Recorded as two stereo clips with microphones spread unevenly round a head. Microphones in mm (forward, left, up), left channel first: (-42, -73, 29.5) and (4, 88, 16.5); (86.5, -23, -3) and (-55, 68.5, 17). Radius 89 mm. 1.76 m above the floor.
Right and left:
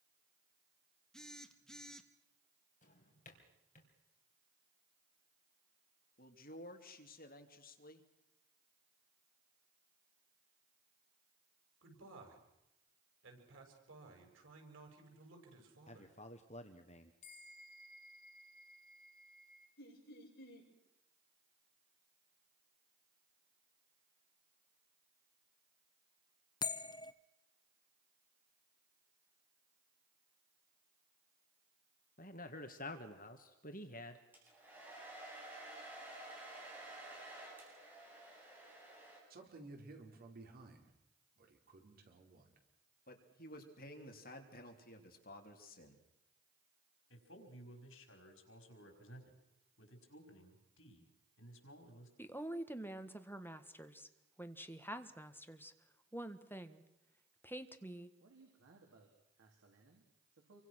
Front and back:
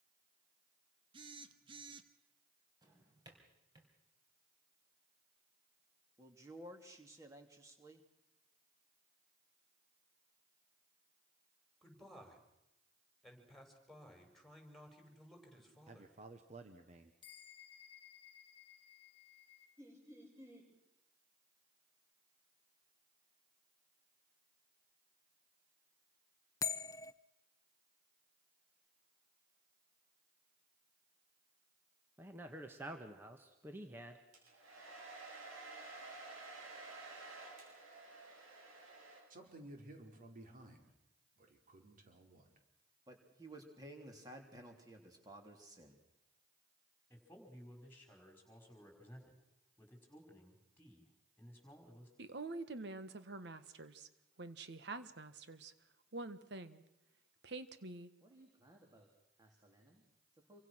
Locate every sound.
1.1 s a phone buzzing: 175° left, 1.2 m
2.8 s a drawer: 145° right, 3.5 m
6.2 s a man speaking: 140° right, 2.5 m
11.8 s a man speaking: 55° left, 7 m
15.9 s a man speaking: 155° right, 1.3 m
17.2 s a bell: 95° right, 1.9 m
19.8 s laughter: 135° right, 7 m
26.6 s a bell: 95° right, 0.6 m
32.2 s a man speaking: 140° right, 1.4 m
34.3 s a hair dryer: 155° left, 9 m
39.3 s a man speaking: 110° left, 5 m
43.1 s a man speaking: 140° right, 3.5 m
47.1 s a man speaking: 115° right, 5 m
52.2 s a woman speaking: straight behind, 1.6 m
58.2 s a man speaking: 80° left, 4 m